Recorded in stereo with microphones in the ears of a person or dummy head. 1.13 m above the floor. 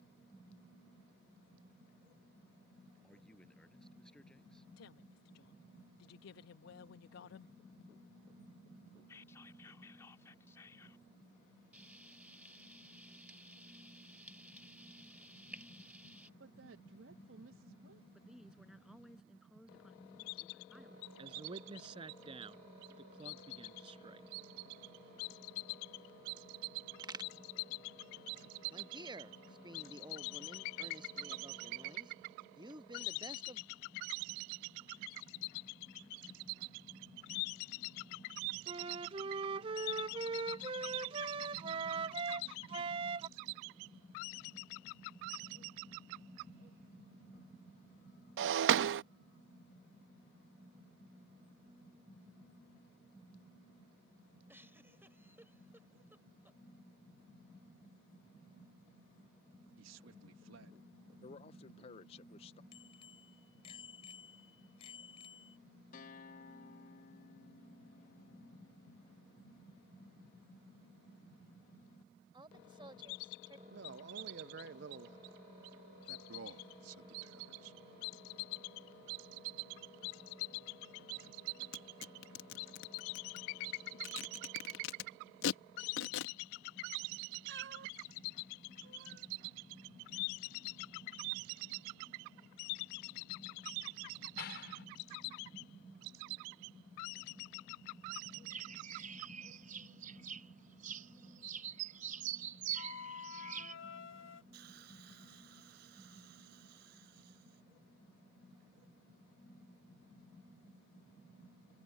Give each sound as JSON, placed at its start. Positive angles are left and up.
{"t": 3.0, "sound": "a man speaking", "side_deg": 0}
{"t": 4.8, "sound": "a woman speaking", "side_deg": 65}
{"t": 9.1, "sound": "whispering", "side_deg": 15}
{"t": 11.7, "sound": "frying", "side_deg": -10}
{"t": 16.4, "sound": "a woman speaking", "side_deg": -65}
{"t": 18.1, "sound": "a woman speaking", "side_deg": -5}
{"t": 21.2, "sound": "a man speaking", "side_deg": -35}
{"t": 27.0, "sound": "a crack", "side_deg": -25}
{"t": 28.7, "sound": "a man speaking", "side_deg": -25}
{"t": 38.7, "sound": "a flute", "side_deg": -25}
{"t": 48.4, "sound": "breaking glass", "side_deg": -70}
{"t": 54.5, "sound": "a giggle", "side_deg": -10}
{"t": 59.8, "sound": "a man speaking", "side_deg": -75}
{"t": 61.2, "sound": "a man speaking", "side_deg": 35}
{"t": 62.7, "sound": "a bicycle bell", "side_deg": 35}
{"t": 65.9, "sound": "a guitar", "side_deg": 55}
{"t": 72.3, "sound": "a woman speaking", "side_deg": -25}
{"t": 73.7, "sound": "a man speaking", "side_deg": -60}
{"t": 76.3, "sound": "a man speaking", "side_deg": -75}
{"t": 81.7, "sound": "tearing paper", "side_deg": 80}
{"t": 87.5, "sound": "a cat meowing", "side_deg": -70}
{"t": 94.4, "sound": "a clap", "side_deg": 60}
{"t": 98.5, "sound": "a bird", "side_deg": -45}
{"t": 102.8, "sound": "a flute", "side_deg": 65}
{"t": 104.5, "sound": "a hiss", "side_deg": -65}